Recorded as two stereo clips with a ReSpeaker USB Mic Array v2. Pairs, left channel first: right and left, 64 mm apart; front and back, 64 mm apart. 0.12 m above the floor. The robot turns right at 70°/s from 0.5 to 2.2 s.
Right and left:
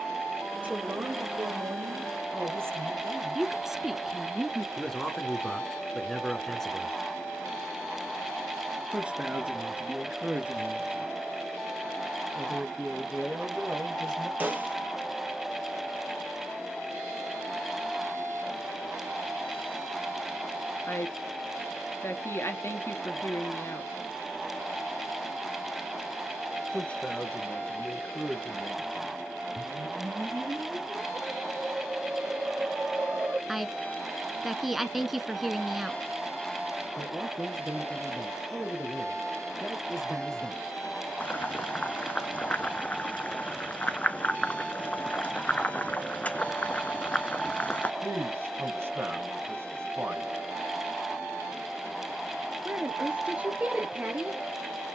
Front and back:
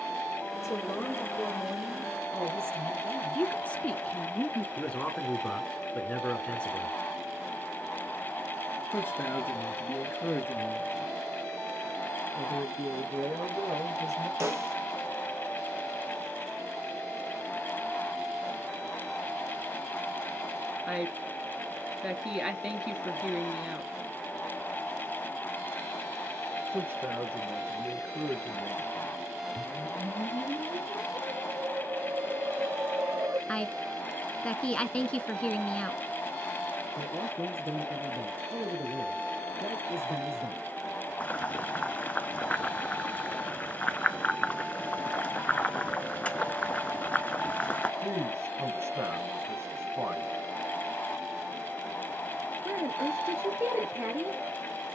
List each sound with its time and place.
0.6 s a woman speaking: 25° left, 3.5 m; by 3.4 s 135° left, 3.5 m
3.4 s a woman speaking: 20° left, 1.4 m
4.8 s a man speaking: 20° right, 1.8 m
8.9 s a man speaking: 30° left, 2 m
12.3 s a man speaking: 175° left, 4.5 m
14.4 s a snare drum: 150° left, 3 m
20.9 s a woman speaking: 110° right, 2.5 m
26.7 s a man speaking: 150° right, 2.5 m
29.6 s a whoosh: 150° left, 3.5 m
33.5 s a woman speaking: 10° left, 1.1 m
37.0 s a man speaking: 170° right, 2 m
41.2 s boiling: 45° right, 0.7 m
48.0 s a man speaking: 140° left, 5 m
52.6 s a woman speaking: 150° left, 1.8 m